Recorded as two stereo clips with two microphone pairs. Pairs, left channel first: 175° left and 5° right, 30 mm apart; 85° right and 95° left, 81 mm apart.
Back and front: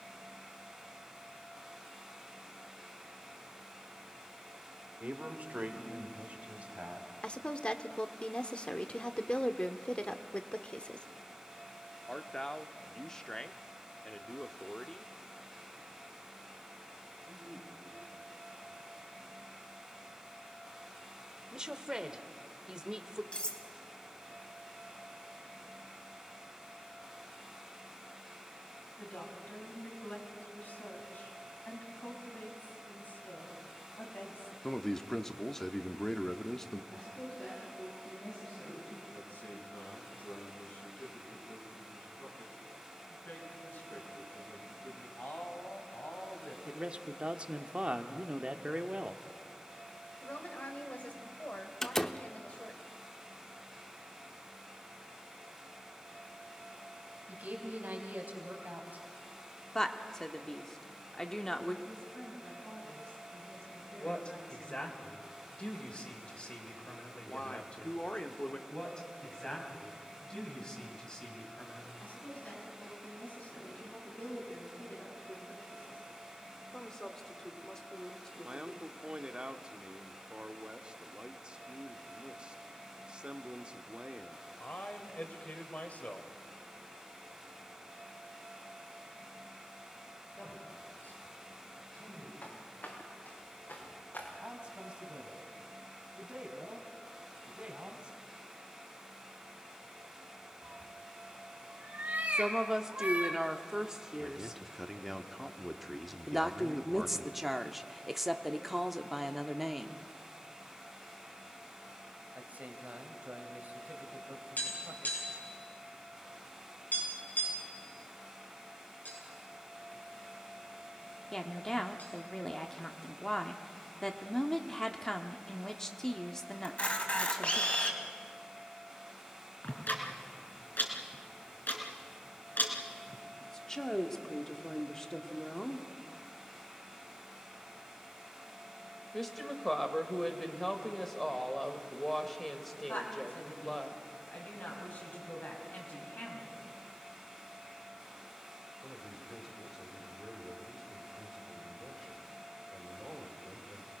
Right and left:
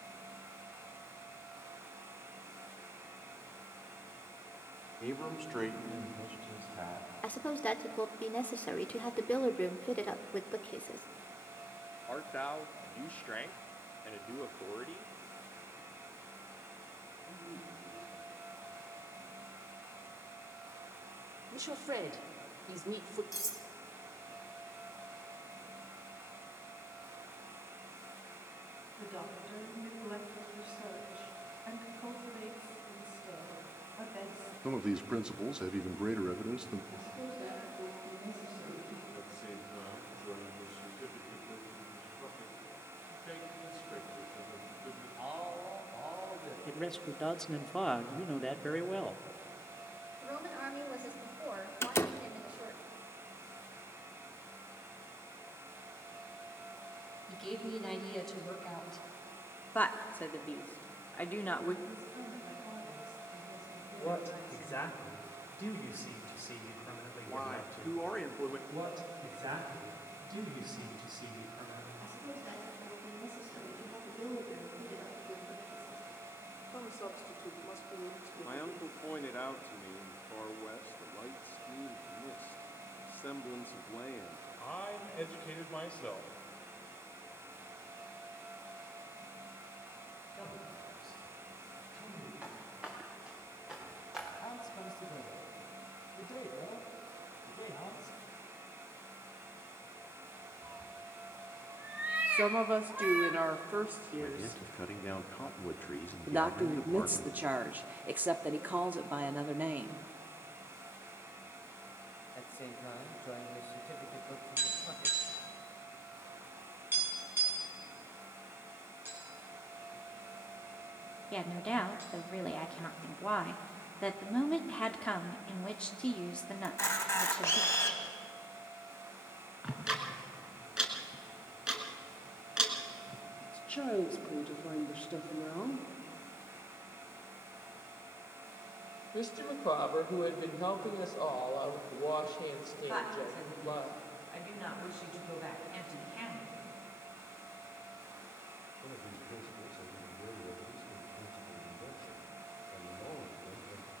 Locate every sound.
5.0 s a man speaking: 25° right, 1.5 m; by 7.1 s 30° left, 3.5 m
7.2 s a woman speaking: 150° right, 1.0 m
12.1 s a man speaking: 140° right, 0.7 m
17.3 s a man speaking: 35° right, 3.5 m
21.5 s a woman speaking: 55° left, 1.3 m
23.3 s cutlery clinking: 135° right, 1.9 m
29.0 s a woman speaking: 165° left, 4 m
34.6 s a man speaking: 155° left, 0.8 m
36.9 s a woman speaking: 115° left, 8 m
39.1 s a man speaking: 175° left, 6 m
45.2 s a man speaking: 165° left, 3.5 m
46.6 s a man speaking: 10° right, 0.9 m
50.2 s a woman speaking: 165° left, 2.5 m
51.8 s a door slam: 120° right, 0.7 m
57.3 s a woman speaking: 5° right, 3.5 m
59.8 s a woman speaking: 135° right, 1.1 m
61.9 s a woman speaking: 115° left, 7.5 m
64.0 s a man speaking: 145° right, 2.5 m
67.3 s a man speaking: 165° right, 1.1 m
68.7 s a man speaking: 110° left, 4 m
72.0 s a woman speaking: 155° left, 7 m
76.7 s a woman speaking: 125° right, 1.7 m
78.4 s a man speaking: 40° right, 0.9 m
84.6 s a man speaking: 160° right, 1.9 m
90.3 s a man speaking: straight behind, 9.5 m
92.4 s footsteps: 165° left, 5.5 m; by 94.3 s straight behind, 4.5 m
94.4 s a man speaking: 60° right, 3 m
100.6 s a cat meowing: 20° left, 2 m
102.3 s a woman speaking: 50° left, 0.7 m
104.2 s a man speaking: 95° right, 1.1 m
106.3 s a woman speaking: 75° left, 0.8 m
112.3 s a man speaking: 25° right, 2.5 m
114.6 s tapping: 160° left, 6.5 m
121.3 s a woman speaking: 145° right, 1.0 m
126.6 s a camera shutter: 145° right, 2.5 m
129.6 s ticking: 175° left, 2.5 m
133.4 s a woman speaking: 140° right, 1.3 m
139.1 s a woman speaking: 105° right, 1.9 m
142.9 s a woman speaking: 170° left, 4 m
148.8 s a man speaking: 95° right, 2.5 m